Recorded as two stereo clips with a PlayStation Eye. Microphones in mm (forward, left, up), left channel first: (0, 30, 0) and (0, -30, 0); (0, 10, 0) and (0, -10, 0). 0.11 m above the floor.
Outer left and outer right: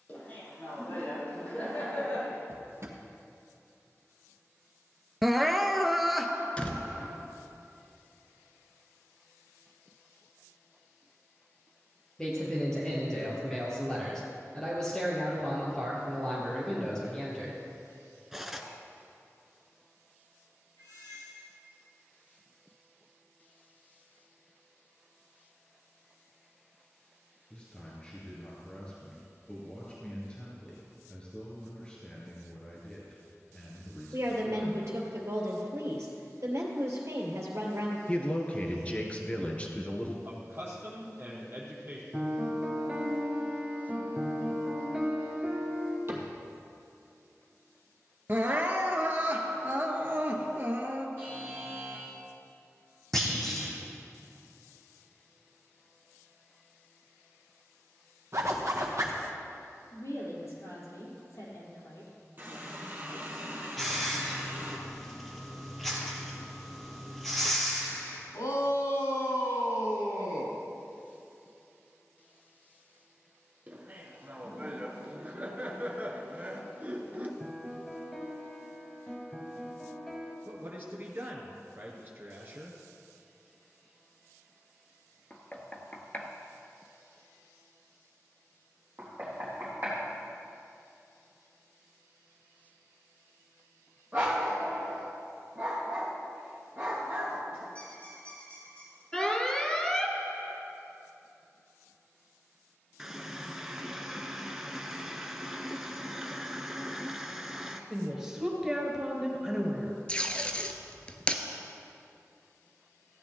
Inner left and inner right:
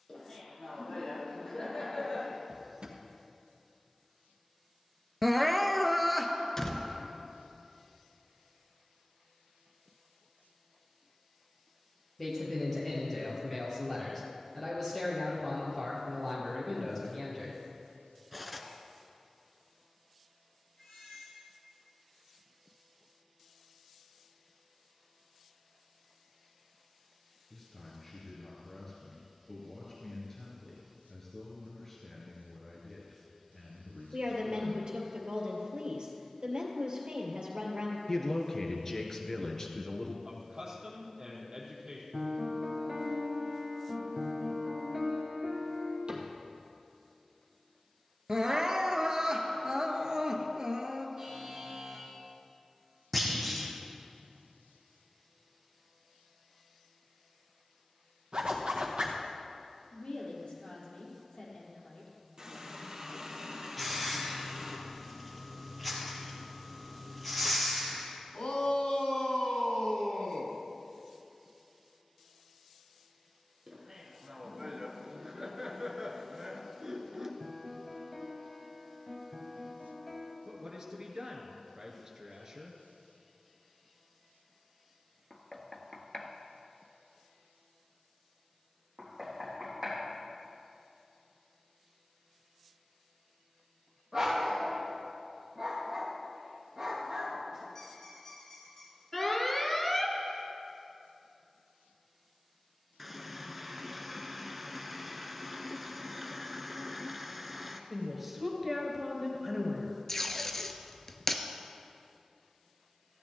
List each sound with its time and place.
0.1 s laughter: 30° left (ahead or behind), 4.5 m
2.5 s a drawer: 55° right (ahead or behind), 1.6 m
5.2 s crying: centre (ahead or behind), 0.7 m
6.6 s a door slam: 25° left (ahead or behind), 0.9 m
12.2 s a man speaking: 10° left (ahead or behind), 2.5 m
18.3 s cutlery clinking: 5° right (ahead or behind), 0.9 m
20.8 s a squeak: 85° left, 3 m
27.5 s a man speaking: 15° left (ahead or behind), 2 m
34.1 s a woman speaking: 60° right (ahead or behind), 2.5 m
38.1 s a man speaking: 25° left (ahead or behind), 1.6 m
40.2 s a man speaking: 40° right (ahead or behind), 3.5 m
42.1 s a piano: 10° right (ahead or behind), 1.6 m
46.1 s a cupboard door: 45° right (ahead or behind), 2.5 m
48.3 s crying: 35° right (ahead or behind), 1.3 m
51.2 s a buzzer: 40° right (ahead or behind), 3 m
53.1 s a clunk: 5° left (ahead or behind), 3 m
58.3 s a zipper: 50° right (ahead or behind), 2.0 m
59.9 s a woman speaking: 65° left (ahead or behind), 4 m
62.4 s a running tap: 35° right (ahead or behind), 2 m
63.8 s a hiss: centre (ahead or behind), 2.5 m
68.3 s a shout: 70° left (ahead or behind), 4 m
73.7 s laughter: 30° right (ahead or behind), 1.2 m
77.4 s a piano: centre (ahead or behind), 1.6 m
80.5 s a man speaking: 35° right (ahead or behind), 1.6 m
85.3 s knocking: 25° left (ahead or behind), 1.2 m
89.0 s knocking: 30° right (ahead or behind), 4 m
94.1 s a dog barking: 25° right (ahead or behind), 4.5 m
97.8 s a squeak: 25° left (ahead or behind), 3.5 m
99.1 s an alarm: 10° left (ahead or behind), 1.5 m
103.0 s a running tap: 10° right (ahead or behind), 0.8 m
107.9 s a woman speaking: 10° right (ahead or behind), 2 m
110.1 s tape being pulled: 20° left (ahead or behind), 0.8 m